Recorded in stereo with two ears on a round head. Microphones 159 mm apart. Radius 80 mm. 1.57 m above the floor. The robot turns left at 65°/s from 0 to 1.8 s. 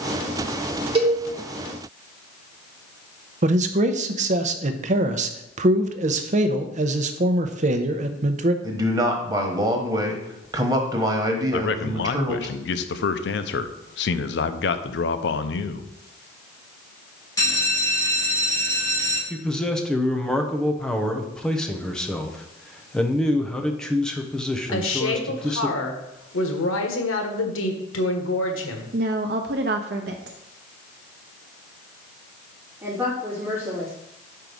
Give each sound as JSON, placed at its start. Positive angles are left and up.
{"t": 0.9, "sound": "a cowbell", "side_deg": -35, "distance_m": 2.5}
{"t": 3.4, "sound": "a man speaking", "side_deg": -40, "distance_m": 0.6}
{"t": 8.6, "sound": "a man speaking", "side_deg": -20, "distance_m": 1.1}
{"t": 11.5, "sound": "a man speaking", "side_deg": 65, "distance_m": 0.6}
{"t": 17.4, "sound": "a bell", "side_deg": 20, "distance_m": 2.0}
{"t": 19.3, "sound": "a man speaking", "side_deg": 5, "distance_m": 0.8}
{"t": 24.7, "sound": "a woman speaking", "side_deg": 80, "distance_m": 1.4}
{"t": 28.9, "sound": "a woman speaking", "side_deg": -60, "distance_m": 0.6}
{"t": 32.8, "sound": "a woman speaking", "side_deg": -15, "distance_m": 3.0}